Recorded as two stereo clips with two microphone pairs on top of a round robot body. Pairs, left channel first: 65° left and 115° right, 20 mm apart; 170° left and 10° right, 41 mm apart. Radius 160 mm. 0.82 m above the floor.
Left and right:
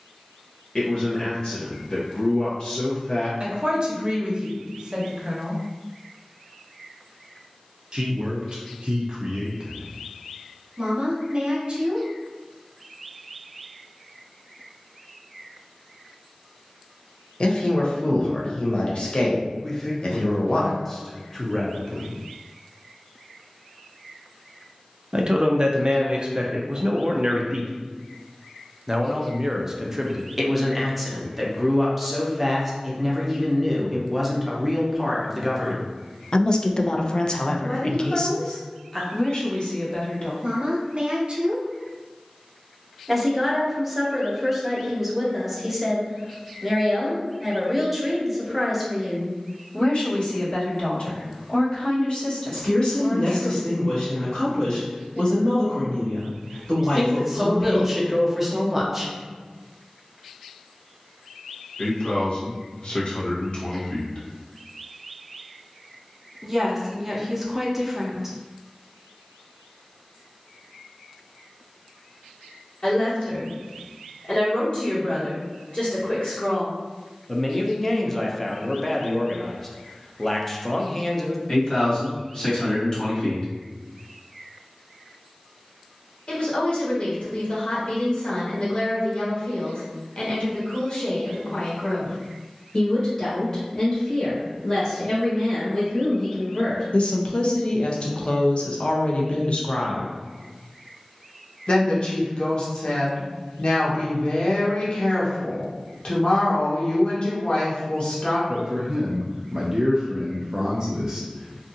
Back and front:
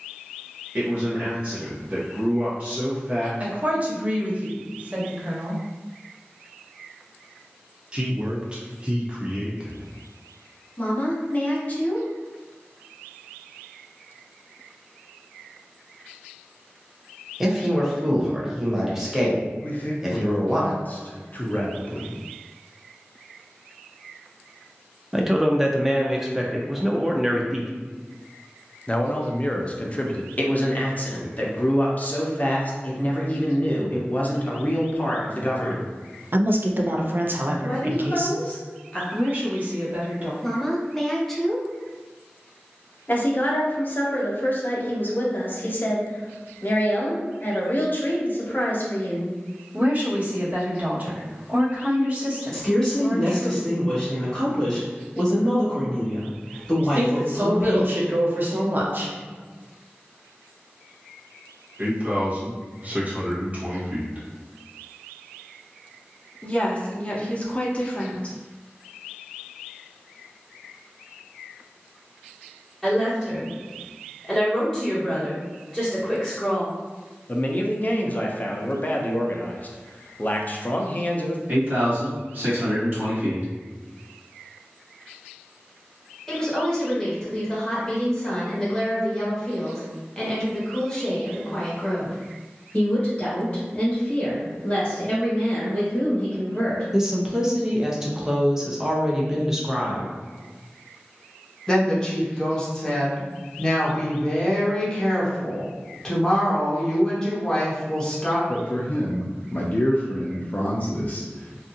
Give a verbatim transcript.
It was an accident that grew up so fast. I quite agree with you, said the colonel. He worked, he created. Mama, may I too? If he were foolhardy, he might escape. We think if he were wise, too rapidly. I told him that the man we expected was no ordinary thief. Now, when Altamira has contributed... It was an accident that grew up so fast it never even knew it wasn't a real part of the government. I must get them out of France, however, Ready, in case... Clones? Uh, where shall we see a better dog? Mama, may I too? As he got out from supper the first night he was with us, he said, Mary Ellen, I have a real treat and surprise for you. Where shall we see a better daughter, or a kinder sister? Scarcely less distinguished and accomplished was another Cornelia, the wife Think that so little should go for so much. eight thousand six hundred twenty feet. Yes, and yet he is quite different. I left her, and I wrote to your brother, just a quick scrawl. But many of the gangs I found were badly organized, lacked strong hands in the... eight thousand six hundred twenty feet. It was always a relief to leave the hot beating sun and the glare of the yellow fields and enter the cool shade of the quiet grove. He would doubt and fear, lest every man with whom he conversed... His simplicity as to clothes has already been described. Then the chief ghost said, Now be very careful. Tomorrow you and your wife will stop. But for him, my dear friend Francis,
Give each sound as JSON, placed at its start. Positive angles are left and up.
{"t": 0.8, "sound": "a man speaking", "azimuth_deg": 40, "distance_m": 1.0}
{"t": 3.4, "sound": "a woman speaking", "azimuth_deg": -65, "distance_m": 0.9}
{"t": 7.9, "sound": "a man speaking", "azimuth_deg": -75, "distance_m": 0.6}
{"t": 10.8, "sound": "a woman speaking", "azimuth_deg": -150, "distance_m": 1.0}
{"t": 17.4, "sound": "a man speaking", "azimuth_deg": 75, "distance_m": 0.9}
{"t": 19.6, "sound": "a man speaking", "azimuth_deg": 135, "distance_m": 0.8}
{"t": 25.1, "sound": "a man speaking", "azimuth_deg": -90, "distance_m": 0.5}
{"t": 28.9, "sound": "a man speaking", "azimuth_deg": 175, "distance_m": 0.5}
{"t": 30.4, "sound": "a man speaking", "azimuth_deg": 150, "distance_m": 0.9}
{"t": 36.3, "sound": "a woman speaking", "azimuth_deg": 25, "distance_m": 0.6}
{"t": 37.6, "sound": "a woman speaking", "azimuth_deg": 125, "distance_m": 0.8}
{"t": 39.1, "sound": "a woman speaking", "azimuth_deg": 35, "distance_m": 1.2}
{"t": 40.4, "sound": "a woman speaking", "azimuth_deg": -115, "distance_m": 0.8}
{"t": 43.1, "sound": "a woman speaking", "azimuth_deg": 155, "distance_m": 1.0}
{"t": 49.7, "sound": "a woman speaking", "azimuth_deg": 40, "distance_m": 1.5}
{"t": 52.5, "sound": "a woman speaking", "azimuth_deg": 95, "distance_m": 1.5}
{"t": 56.8, "sound": "a woman speaking", "azimuth_deg": -30, "distance_m": 0.9}
{"t": 61.8, "sound": "a man speaking", "azimuth_deg": 45, "distance_m": 1.1}
{"t": 66.4, "sound": "a woman speaking", "azimuth_deg": 160, "distance_m": 0.9}
{"t": 72.8, "sound": "a woman speaking", "azimuth_deg": 75, "distance_m": 1.5}
{"t": 77.3, "sound": "a man speaking", "azimuth_deg": 135, "distance_m": 0.6}
{"t": 81.5, "sound": "a man speaking", "azimuth_deg": 15, "distance_m": 1.7}
{"t": 86.3, "sound": "a woman speaking", "azimuth_deg": 95, "distance_m": 1.2}
{"t": 92.7, "sound": "a woman speaking", "azimuth_deg": 105, "distance_m": 1.2}
{"t": 96.9, "sound": "a woman speaking", "azimuth_deg": 70, "distance_m": 0.7}
{"t": 101.7, "sound": "a woman speaking", "azimuth_deg": 95, "distance_m": 1.0}
{"t": 108.5, "sound": "a man speaking", "azimuth_deg": -170, "distance_m": 0.6}